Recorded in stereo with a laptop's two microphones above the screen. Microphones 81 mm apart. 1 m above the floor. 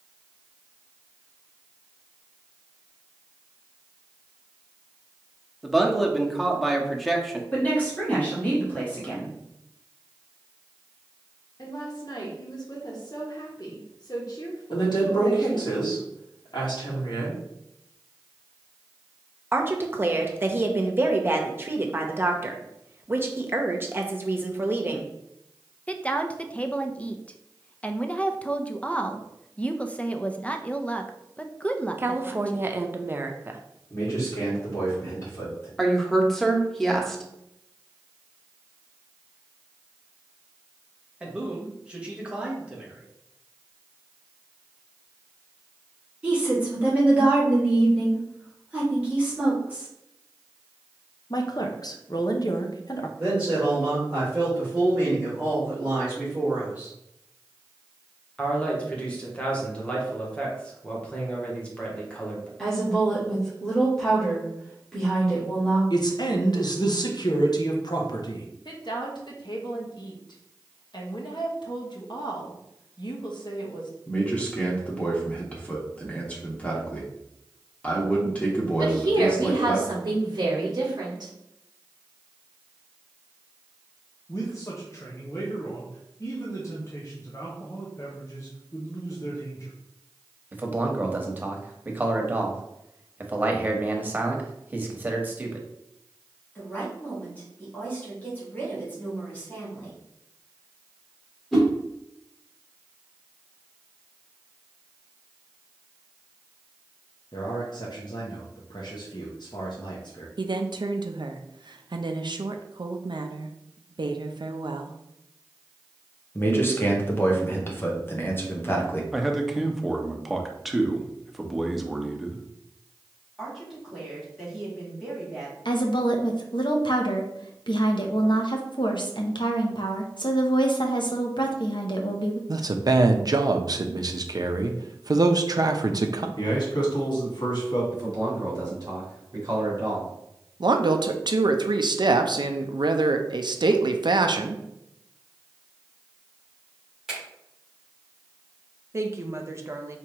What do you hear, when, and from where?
5.6 s a man speaking: centre (ahead or behind), 0.9 m
7.5 s a woman speaking: 20° left (ahead or behind), 1.2 m
11.6 s a woman speaking: 55° left (ahead or behind), 1.1 m
14.7 s a woman speaking: 65° left (ahead or behind), 1.8 m
19.5 s a woman speaking: 30° right (ahead or behind), 0.9 m
25.9 s a woman speaking: 15° left (ahead or behind), 0.5 m
32.0 s a woman speaking: 25° right (ahead or behind), 0.7 m
33.9 s a man speaking: 35° left (ahead or behind), 2 m
35.8 s a woman speaking: 5° left (ahead or behind), 1.1 m
41.2 s a man speaking: 15° right (ahead or behind), 1.1 m
46.2 s a woman speaking: 20° right (ahead or behind), 1.8 m
51.3 s a woman speaking: 55° left (ahead or behind), 0.6 m
53.2 s a man speaking: 15° right (ahead or behind), 2.5 m
58.4 s a man speaking: 15° left (ahead or behind), 1.0 m
62.6 s a woman speaking: 5° left (ahead or behind), 1.4 m
65.9 s a man speaking: 60° left (ahead or behind), 0.8 m
68.7 s a woman speaking: 65° left (ahead or behind), 1.1 m
74.1 s a man speaking: 15° left (ahead or behind), 1.1 m
78.8 s a woman speaking: 55° right (ahead or behind), 1.1 m
84.3 s a man speaking: 40° left (ahead or behind), 0.7 m
90.5 s a man speaking: 20° right (ahead or behind), 1.1 m
96.5 s a woman speaking: 20° left (ahead or behind), 1.8 m
101.5 s a whoosh: centre (ahead or behind), 1.8 m
107.3 s a man speaking: 60° left (ahead or behind), 0.9 m
110.4 s a woman speaking: 70° right (ahead or behind), 0.5 m
116.3 s a man speaking: 25° left (ahead or behind), 0.9 m
119.1 s a man speaking: centre (ahead or behind), 0.8 m
123.4 s a woman speaking: centre (ahead or behind), 2 m
125.7 s a woman speaking: 70° left (ahead or behind), 0.8 m
132.5 s a man speaking: 50° right (ahead or behind), 0.6 m
136.4 s a man speaking: 70° left (ahead or behind), 1.6 m
137.9 s a man speaking: 50° right (ahead or behind), 2 m
140.6 s a man speaking: 65° right (ahead or behind), 0.5 m
147.1 s a finger snap: 5° right (ahead or behind), 2 m
148.9 s a woman speaking: 35° right (ahead or behind), 0.6 m